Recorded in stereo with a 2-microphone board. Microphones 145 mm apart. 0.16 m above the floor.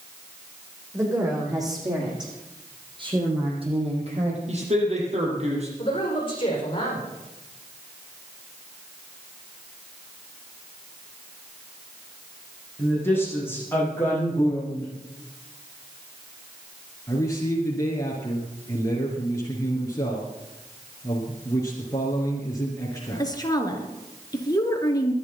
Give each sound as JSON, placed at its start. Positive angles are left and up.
{"t": 0.9, "sound": "a woman speaking", "side_deg": -25, "distance_m": 8.5}
{"t": 4.5, "sound": "a man speaking", "side_deg": -50, "distance_m": 6.0}
{"t": 5.8, "sound": "a man speaking", "side_deg": 35, "distance_m": 8.0}
{"t": 12.8, "sound": "a woman speaking", "side_deg": 15, "distance_m": 9.0}
{"t": 17.1, "sound": "a man speaking", "side_deg": 25, "distance_m": 3.0}
{"t": 23.2, "sound": "a woman speaking", "side_deg": 25, "distance_m": 3.0}